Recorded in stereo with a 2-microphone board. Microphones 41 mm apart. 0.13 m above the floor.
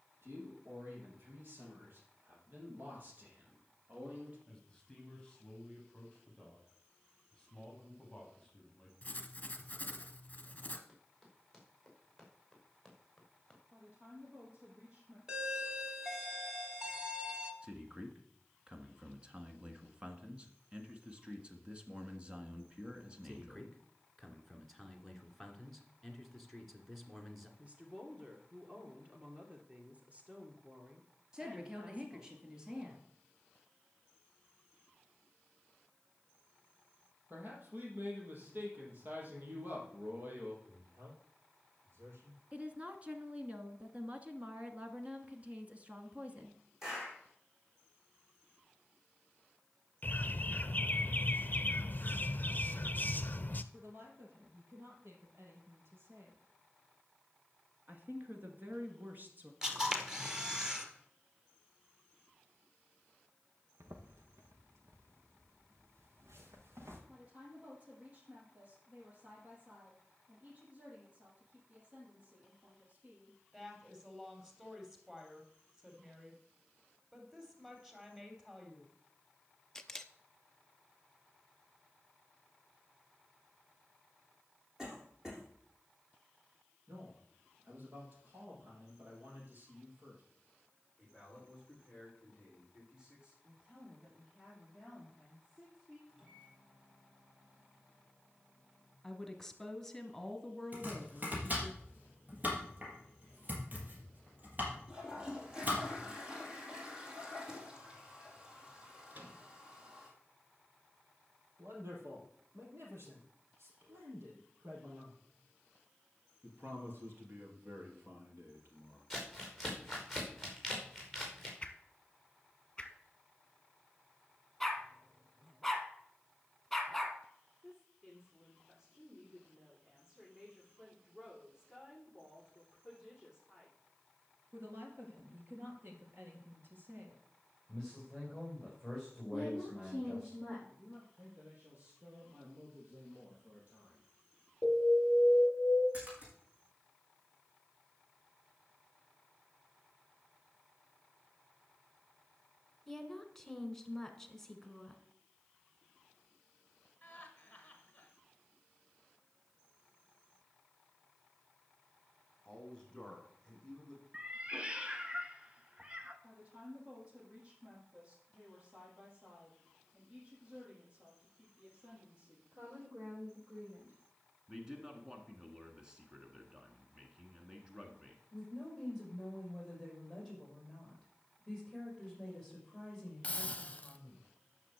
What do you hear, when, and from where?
0.2 s a man speaking: 55° right (ahead or behind), 5 m; by 4.4 s 30° right (ahead or behind), 4 m
4.5 s a man speaking: 15° left (ahead or behind), 4 m
9.0 s writing: 35° left (ahead or behind), 1.3 m
10.9 s running footsteps: centre (ahead or behind), 7.5 m; by 13.6 s 20° left (ahead or behind), 3.5 m
13.7 s a woman speaking: 35° right (ahead or behind), 4 m
15.3 s a doorbell: 15° right (ahead or behind), 1.5 m
17.6 s a man speaking: 25° right (ahead or behind), 1.5 m
23.2 s a man speaking: 5° left (ahead or behind), 1.9 m
27.6 s a woman speaking: 30° right (ahead or behind), 2.5 m
31.3 s a woman speaking: 15° right (ahead or behind), 2 m
37.3 s a man speaking: 45° right (ahead or behind), 4 m
40.6 s a man speaking: 70° right (ahead or behind), 5.5 m
42.5 s a woman speaking: 30° right (ahead or behind), 1.2 m
46.8 s a clap: 5° right (ahead or behind), 7 m
50.0 s a bird: 35° left (ahead or behind), 0.6 m
53.7 s a woman speaking: 65° right (ahead or behind), 3.5 m
57.9 s a woman speaking: 45° right (ahead or behind), 1.9 m
59.6 s a camera shutter: 20° right (ahead or behind), 1.6 m
63.8 s footsteps: 85° right, 2 m
67.1 s a woman speaking: 30° right (ahead or behind), 5 m
73.5 s a woman speaking: 15° right (ahead or behind), 3 m
79.8 s a camera shutter: 15° left (ahead or behind), 0.7 m
84.8 s a cough: 5° right (ahead or behind), 6 m
86.9 s a man speaking: 45° right (ahead or behind), 5 m
91.0 s a man speaking: 15° right (ahead or behind), 8 m
93.4 s a woman speaking: 10° right (ahead or behind), 4.5 m
96.1 s a microwave: 15° right (ahead or behind), 4 m
99.0 s a woman speaking: 5° left (ahead or behind), 1.6 m
100.7 s chopping: 35° right (ahead or behind), 4.5 m
104.9 s a toilet flushing: 15° right (ahead or behind), 3 m
109.1 s a microwave: 45° right (ahead or behind), 1.7 m
111.6 s a man speaking: 70° right (ahead or behind), 4.5 m
116.4 s a man speaking: 60° right (ahead or behind), 3 m
119.1 s crumpling: 5° left (ahead or behind), 5 m
121.6 s a whoosh: 20° left (ahead or behind), 1.1 m
124.6 s a dog barking: centre (ahead or behind), 1.9 m
127.6 s a woman speaking: 10° right (ahead or behind), 8 m
134.5 s a woman speaking: 55° right (ahead or behind), 3 m
137.7 s a man speaking: 10° left (ahead or behind), 5 m
139.3 s a woman speaking: 20° right (ahead or behind), 6 m
140.7 s a man speaking: 35° right (ahead or behind), 3.5 m
144.6 s an alarm: centre (ahead or behind), 7.5 m
145.9 s a splash: 30° right (ahead or behind), 6 m
152.9 s a woman speaking: 10° left (ahead or behind), 1.4 m
157.0 s laughter: 25° left (ahead or behind), 1.4 m
162.4 s a man speaking: 15° left (ahead or behind), 5.5 m
164.1 s a cat meowing: 20° right (ahead or behind), 1.0 m
166.2 s a woman speaking: 25° right (ahead or behind), 5.5 m
172.5 s a woman speaking: 65° right (ahead or behind), 4.5 m
174.5 s a man speaking: 15° right (ahead or behind), 1.5 m
178.3 s a woman speaking: 5° left (ahead or behind), 6 m
183.2 s a hiss: 25° left (ahead or behind), 0.9 m